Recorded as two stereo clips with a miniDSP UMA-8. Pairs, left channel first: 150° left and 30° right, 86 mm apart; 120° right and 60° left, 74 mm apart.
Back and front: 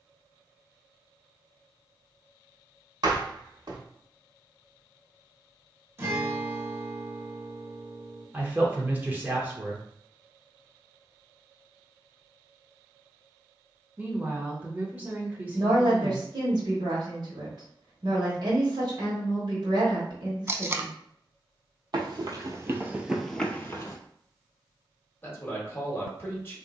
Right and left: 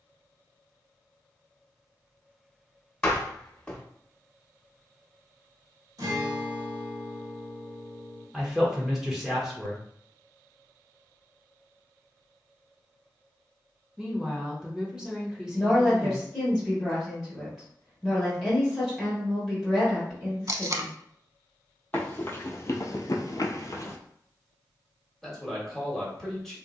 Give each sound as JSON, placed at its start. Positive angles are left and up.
{"t": 3.0, "sound": "a door slam", "azimuth_deg": -45, "distance_m": 1.2}
{"t": 6.0, "sound": "a guitar", "azimuth_deg": 30, "distance_m": 1.2}
{"t": 8.3, "sound": "a man speaking", "azimuth_deg": -10, "distance_m": 0.9}
{"t": 14.0, "sound": "a woman speaking", "azimuth_deg": 0, "distance_m": 0.9}
{"t": 15.5, "sound": "a woman speaking", "azimuth_deg": -30, "distance_m": 1.2}
{"t": 20.5, "sound": "tape being pulled", "azimuth_deg": 25, "distance_m": 0.6}
{"t": 21.9, "sound": "running footsteps", "azimuth_deg": -55, "distance_m": 1.0}
{"t": 25.2, "sound": "a man speaking", "azimuth_deg": 160, "distance_m": 1.3}